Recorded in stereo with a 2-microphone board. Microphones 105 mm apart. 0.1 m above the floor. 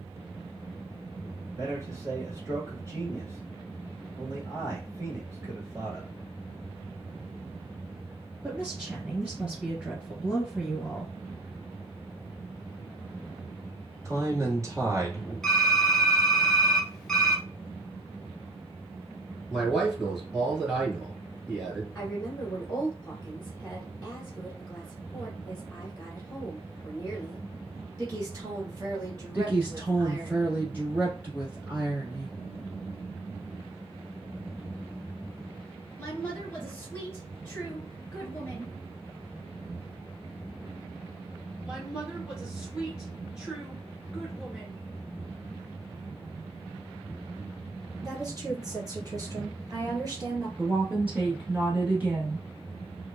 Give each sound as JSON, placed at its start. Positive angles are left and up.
{"t": 1.6, "sound": "a man speaking", "side_deg": -30, "distance_m": 1.3}
{"t": 8.4, "sound": "a woman speaking", "side_deg": -10, "distance_m": 1.8}
{"t": 14.1, "sound": "a man speaking", "side_deg": -30, "distance_m": 1.3}
{"t": 15.4, "sound": "typing on a keyboard", "side_deg": 5, "distance_m": 0.9}
{"t": 19.5, "sound": "a man speaking", "side_deg": -5, "distance_m": 1.8}
{"t": 21.9, "sound": "a woman speaking", "side_deg": 20, "distance_m": 1.5}
{"t": 28.0, "sound": "a woman speaking", "side_deg": -30, "distance_m": 1.6}
{"t": 29.3, "sound": "a woman speaking", "side_deg": -20, "distance_m": 1.2}
{"t": 36.0, "sound": "a woman speaking", "side_deg": 20, "distance_m": 1.7}
{"t": 41.6, "sound": "a woman speaking", "side_deg": -10, "distance_m": 1.2}
{"t": 48.0, "sound": "a woman speaking", "side_deg": -35, "distance_m": 2.0}
{"t": 50.6, "sound": "a woman speaking", "side_deg": -15, "distance_m": 1.1}